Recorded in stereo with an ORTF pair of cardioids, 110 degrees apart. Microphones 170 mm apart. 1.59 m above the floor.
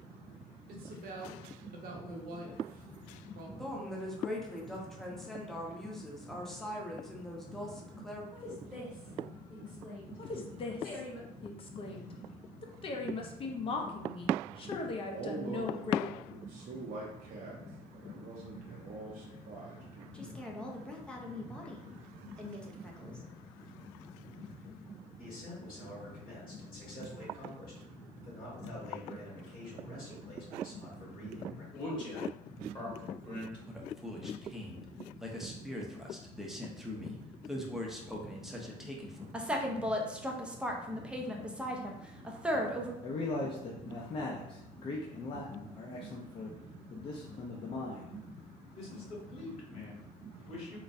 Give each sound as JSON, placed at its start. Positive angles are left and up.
{"t": 0.7, "sound": "a woman speaking", "azimuth_deg": -70, "distance_m": 0.9}
{"t": 3.6, "sound": "a woman speaking", "azimuth_deg": 5, "distance_m": 0.8}
{"t": 8.3, "sound": "a woman speaking", "azimuth_deg": 15, "distance_m": 1.3}
{"t": 10.2, "sound": "a woman speaking", "azimuth_deg": 35, "distance_m": 0.6}
{"t": 15.1, "sound": "a man speaking", "azimuth_deg": -60, "distance_m": 0.7}
{"t": 20.1, "sound": "a woman speaking", "azimuth_deg": 5, "distance_m": 0.5}
{"t": 25.2, "sound": "a man speaking", "azimuth_deg": 60, "distance_m": 2.0}
{"t": 31.8, "sound": "a man speaking", "azimuth_deg": 30, "distance_m": 1.8}
{"t": 33.7, "sound": "a man speaking", "azimuth_deg": 0, "distance_m": 0.7}
{"t": 39.3, "sound": "a woman speaking", "azimuth_deg": -5, "distance_m": 0.5}
{"t": 43.0, "sound": "a man speaking", "azimuth_deg": 35, "distance_m": 0.5}
{"t": 48.8, "sound": "a man speaking", "azimuth_deg": 40, "distance_m": 1.7}